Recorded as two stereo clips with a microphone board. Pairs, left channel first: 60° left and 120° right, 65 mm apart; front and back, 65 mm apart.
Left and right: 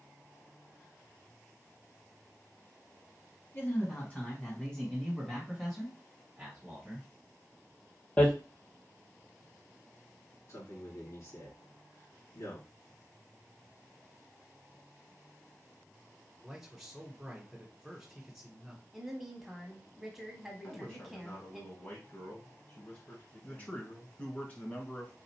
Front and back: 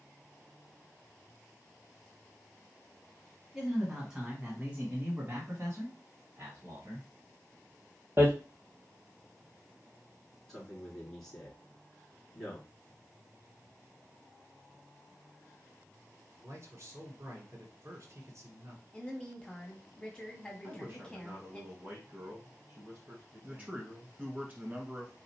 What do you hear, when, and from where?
3.5 s a man speaking: 95° left, 1.8 m; by 7.0 s 170° left, 2 m
8.2 s hammering: 130° left, 1.5 m
10.5 s a man speaking: 80° left, 3.5 m
16.4 s a man speaking: 155° left, 2 m
18.9 s a woman speaking: 40° right, 1.5 m
20.6 s a man speaking: 120° left, 2 m
23.4 s a man speaking: 120° left, 1.8 m